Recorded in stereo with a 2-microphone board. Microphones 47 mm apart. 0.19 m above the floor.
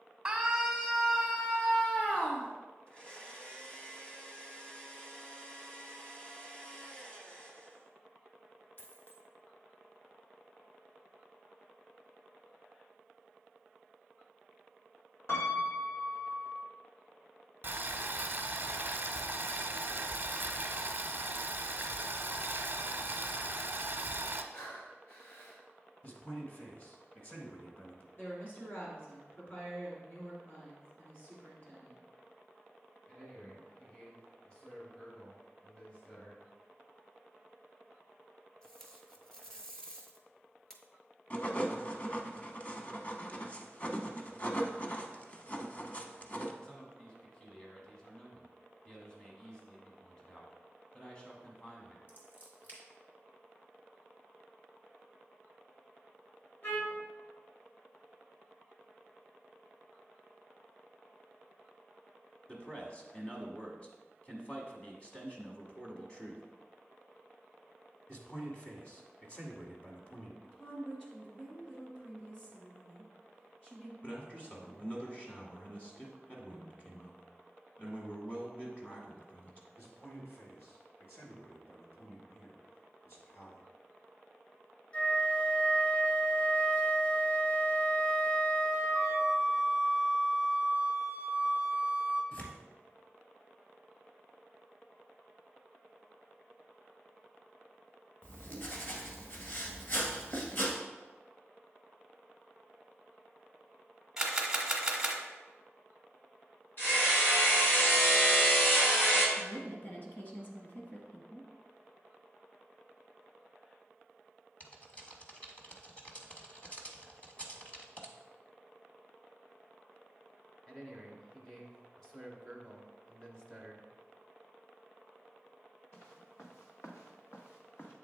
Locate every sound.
0.2 s a scream: 15° right (ahead or behind), 1.2 m; by 2.5 s 30° left (ahead or behind), 1.3 m
2.9 s a blender: 25° left (ahead or behind), 0.7 m
8.8 s a dropped coin: 40° left (ahead or behind), 1.6 m
15.3 s a piano: 75° left (ahead or behind), 1.8 m
17.6 s boiling: 45° right (ahead or behind), 0.6 m
24.5 s breathing: 60° left (ahead or behind), 2.5 m
26.0 s a man speaking: 40° left (ahead or behind), 1.7 m
28.2 s a woman speaking: 45° left (ahead or behind), 2 m
33.1 s a man speaking: 25° left (ahead or behind), 2 m
38.6 s tape being pulled: 10° left (ahead or behind), 0.8 m
41.3 s writing: 35° left (ahead or behind), 0.6 m
46.6 s a man speaking: 20° left (ahead or behind), 1.2 m
52.1 s scissors: 40° left (ahead or behind), 2.5 m
56.6 s a trumpet: 55° left (ahead or behind), 2 m
62.5 s a man speaking: 25° left (ahead or behind), 1.2 m
68.1 s a man speaking: 30° left (ahead or behind), 1.4 m
70.4 s a woman speaking: 35° left (ahead or behind), 2.5 m
74.0 s a man speaking: 35° left (ahead or behind), 1.6 m
79.8 s a man speaking: 60° left (ahead or behind), 3 m
84.9 s a flute: 35° left (ahead or behind), 1.1 m
88.9 s a flute: 5° left (ahead or behind), 1.5 m
92.3 s tearing paper: 40° left (ahead or behind), 1.2 m
98.2 s writing: 50° left (ahead or behind), 1.6 m
104.2 s a camera shutter: 5° right (ahead or behind), 1.1 m
106.8 s hammering: 55° left (ahead or behind), 2.0 m
109.4 s a woman speaking: 45° left (ahead or behind), 2 m
114.6 s typing on a keyboard: 30° left (ahead or behind), 0.7 m
120.7 s a man speaking: 15° left (ahead or behind), 1.2 m
125.9 s footsteps: 60° left (ahead or behind), 1.5 m; by 127.9 s 55° left (ahead or behind), 1.6 m